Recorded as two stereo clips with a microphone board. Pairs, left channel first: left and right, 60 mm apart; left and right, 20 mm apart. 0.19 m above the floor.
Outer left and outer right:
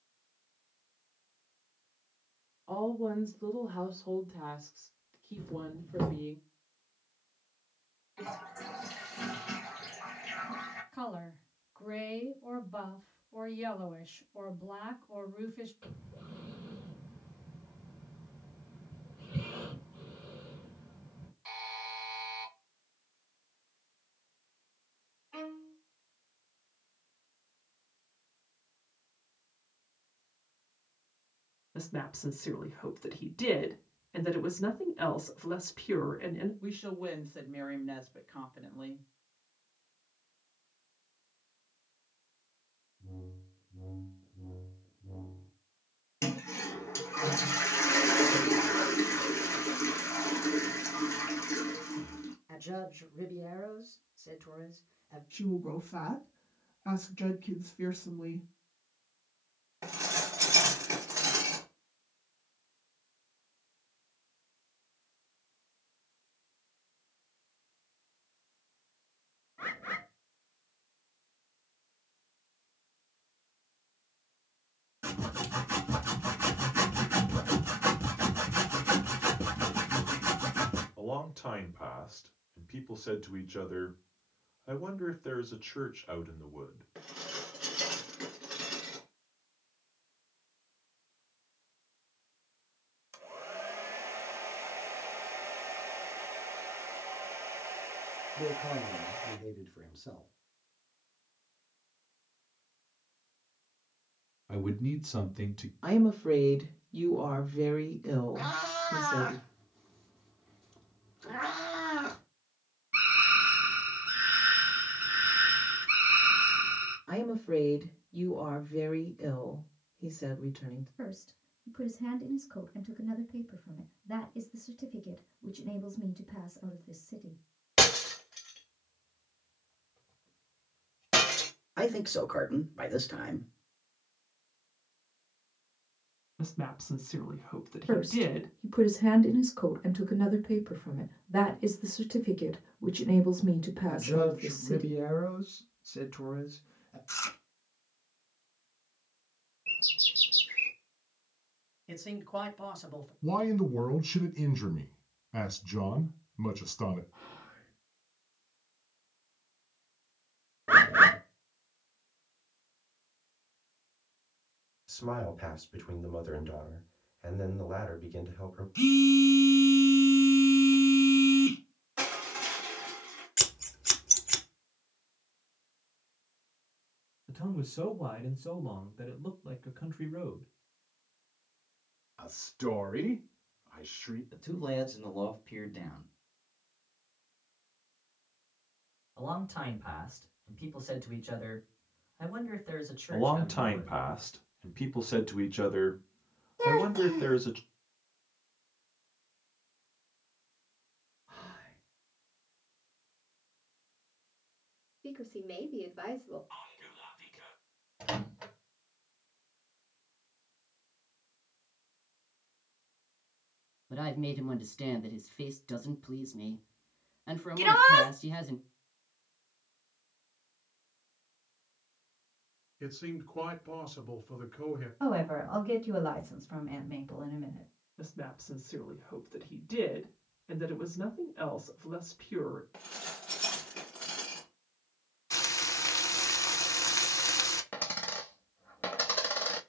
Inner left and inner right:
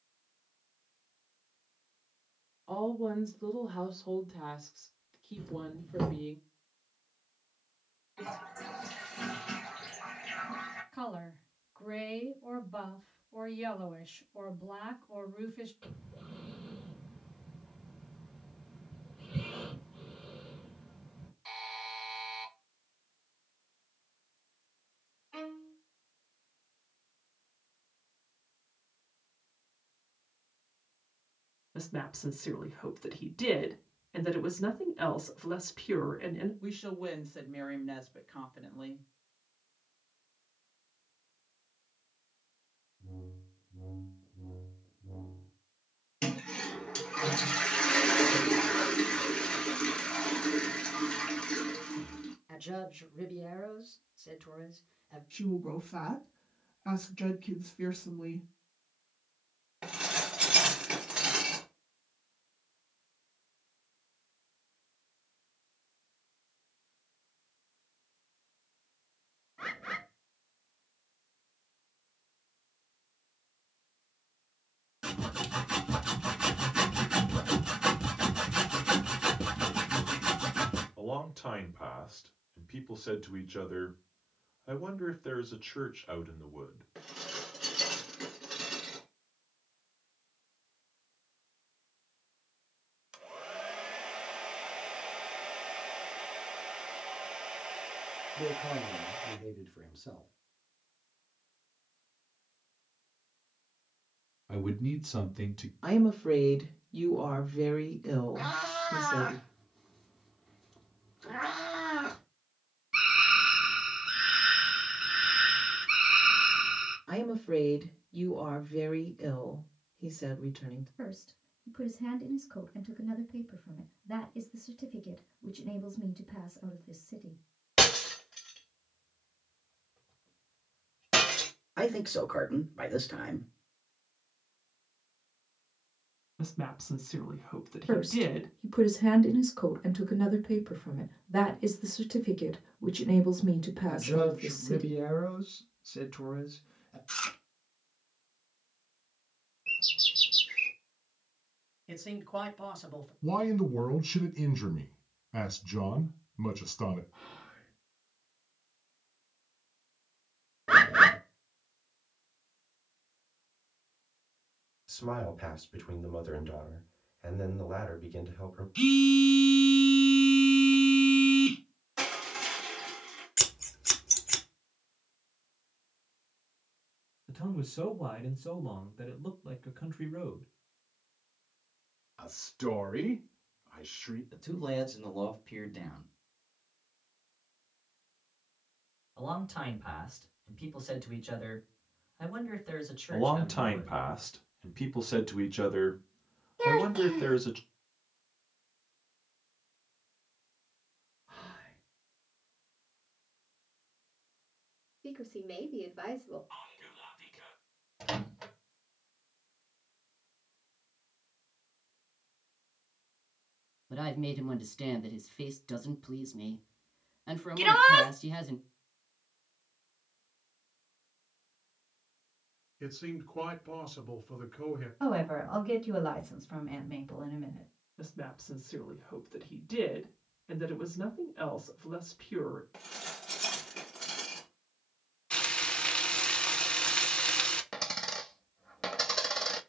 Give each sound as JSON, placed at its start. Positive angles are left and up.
{"t": 2.7, "sound": "a woman speaking", "side_deg": -25, "distance_m": 1.4}
{"t": 5.4, "sound": "a doorbell", "side_deg": -25, "distance_m": 1.9}
{"t": 8.2, "sound": "a toilet flushing", "side_deg": 0, "distance_m": 2.0}
{"t": 10.9, "sound": "a woman speaking", "side_deg": -5, "distance_m": 1.6}
{"t": 15.8, "sound": "breathing", "side_deg": 15, "distance_m": 2.0}
{"t": 21.4, "sound": "a buzzer", "side_deg": -5, "distance_m": 2.0}
{"t": 25.3, "sound": "a violin", "side_deg": -10, "distance_m": 2.0}
{"t": 31.8, "sound": "a woman speaking", "side_deg": 15, "distance_m": 1.0}
{"t": 36.6, "sound": "a woman speaking", "side_deg": -20, "distance_m": 1.1}
{"t": 43.0, "sound": "a whoosh", "side_deg": 25, "distance_m": 0.7}
{"t": 46.2, "sound": "a toilet flushing", "side_deg": 45, "distance_m": 0.8}
{"t": 52.5, "sound": "a man speaking", "side_deg": -45, "distance_m": 1.8}
{"t": 55.3, "sound": "a woman speaking", "side_deg": 35, "distance_m": 2.0}
{"t": 59.8, "sound": "dishes clattering", "side_deg": -50, "distance_m": 1.5}
{"t": 69.6, "sound": "a bird", "side_deg": 30, "distance_m": 1.8}
{"t": 75.0, "sound": "sawing", "side_deg": -35, "distance_m": 1.0}
{"t": 81.0, "sound": "a man speaking", "side_deg": -10, "distance_m": 1.8}
{"t": 87.0, "sound": "dishes clattering", "side_deg": -10, "distance_m": 1.3}
{"t": 93.1, "sound": "a hair dryer", "side_deg": -45, "distance_m": 0.5}
{"t": 98.4, "sound": "a man speaking", "side_deg": 0, "distance_m": 1.0}
{"t": 104.5, "sound": "a man speaking", "side_deg": -5, "distance_m": 1.0}
{"t": 105.8, "sound": "a woman speaking", "side_deg": -15, "distance_m": 1.1}
{"t": 108.3, "sound": "a cat meowing", "side_deg": 0, "distance_m": 1.6}
{"t": 112.9, "sound": "a scream", "side_deg": -30, "distance_m": 1.6}
{"t": 117.1, "sound": "a woman speaking", "side_deg": -5, "distance_m": 1.8}
{"t": 121.0, "sound": "a woman speaking", "side_deg": -10, "distance_m": 2.0}
{"t": 127.8, "sound": "breaking glass", "side_deg": 0, "distance_m": 1.9}
{"t": 131.8, "sound": "a man speaking", "side_deg": 5, "distance_m": 1.7}
{"t": 136.4, "sound": "a woman speaking", "side_deg": 15, "distance_m": 1.3}
{"t": 137.9, "sound": "a woman speaking", "side_deg": -20, "distance_m": 1.3}
{"t": 143.9, "sound": "a man speaking", "side_deg": 35, "distance_m": 2.0}
{"t": 147.1, "sound": "chewing", "side_deg": 50, "distance_m": 0.6}
{"t": 149.7, "sound": "a bird", "side_deg": 30, "distance_m": 0.5}
{"t": 151.9, "sound": "a man speaking", "side_deg": 0, "distance_m": 1.3}
{"t": 153.2, "sound": "a man speaking", "side_deg": 0, "distance_m": 1.4}
{"t": 157.1, "sound": "whispering", "side_deg": -15, "distance_m": 1.5}
{"t": 160.7, "sound": "a bird", "side_deg": -35, "distance_m": 0.7}
{"t": 164.9, "sound": "a man speaking", "side_deg": 0, "distance_m": 2.5}
{"t": 168.8, "sound": "a phone buzzing", "side_deg": 50, "distance_m": 0.6}
{"t": 172.0, "sound": "crushing", "side_deg": -20, "distance_m": 1.9}
{"t": 173.4, "sound": "scissors", "side_deg": -5, "distance_m": 0.9}
{"t": 177.3, "sound": "a man speaking", "side_deg": -20, "distance_m": 1.9}
{"t": 182.2, "sound": "a man speaking", "side_deg": -20, "distance_m": 1.1}
{"t": 184.3, "sound": "a man speaking", "side_deg": 20, "distance_m": 1.1}
{"t": 189.2, "sound": "a man speaking", "side_deg": -30, "distance_m": 1.9}
{"t": 193.1, "sound": "a man speaking", "side_deg": 20, "distance_m": 1.0}
{"t": 196.6, "sound": "a child speaking", "side_deg": -50, "distance_m": 1.4}
{"t": 201.3, "sound": "whispering", "side_deg": -10, "distance_m": 2.0}
{"t": 205.0, "sound": "a woman speaking", "side_deg": 5, "distance_m": 1.9}
{"t": 206.5, "sound": "whispering", "side_deg": 0, "distance_m": 1.3}
{"t": 208.0, "sound": "a microwave", "side_deg": -15, "distance_m": 0.8}
{"t": 213.9, "sound": "a woman speaking", "side_deg": 20, "distance_m": 1.1}
{"t": 217.6, "sound": "a shout", "side_deg": -45, "distance_m": 1.4}
{"t": 222.8, "sound": "a man speaking", "side_deg": 5, "distance_m": 2.5}
{"t": 225.0, "sound": "a woman speaking", "side_deg": -25, "distance_m": 1.5}
{"t": 228.0, "sound": "a woman speaking", "side_deg": 25, "distance_m": 1.9}
{"t": 232.7, "sound": "dishes clattering", "side_deg": 20, "distance_m": 1.4}
{"t": 235.3, "sound": "frying", "side_deg": 60, "distance_m": 0.5}
{"t": 237.7, "sound": "a dropped coin", "side_deg": 30, "distance_m": 0.6}